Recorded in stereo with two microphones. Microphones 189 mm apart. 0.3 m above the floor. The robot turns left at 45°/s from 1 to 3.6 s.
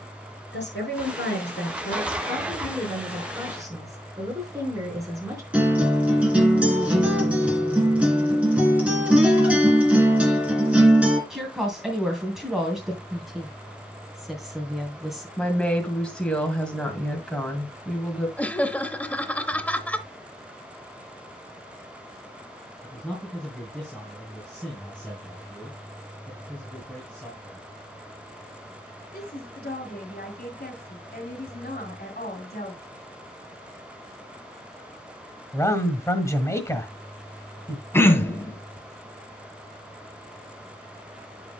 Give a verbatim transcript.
Thus, everyone finds that while it's quietly rooted under their consciousness, the little finger is as much Here costs anywhere from two dollars to fifteen. Says Sylvia. With my maid Lucille has not yet gone. We will do. It's not because of your dishonor and your sin I said that to you, but because of your great suffering. This is the dog lady I gave Betsy, and it is not at all delicate. Rum from Jamaica.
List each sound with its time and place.
0.5 s a woman speaking: 100° left, 4.5 m; by 5.4 s 15° right, 4.5 m
5.5 s a guitar: 5° right (ahead or behind), 2 m
11.3 s a woman speaking: centre (ahead or behind), 2.5 m
13.1 s a woman speaking: centre (ahead or behind), 2.5 m
15.4 s a woman speaking: 5° left (ahead or behind), 2 m
18.4 s laughter: 10° left (ahead or behind), 0.9 m
22.8 s a man speaking: 5° left (ahead or behind), 2.5 m
29.1 s a woman speaking: 55° left (ahead or behind), 2.5 m
35.5 s a man speaking: 15° left (ahead or behind), 1.3 m
37.9 s throat clearing: 15° left (ahead or behind), 1.4 m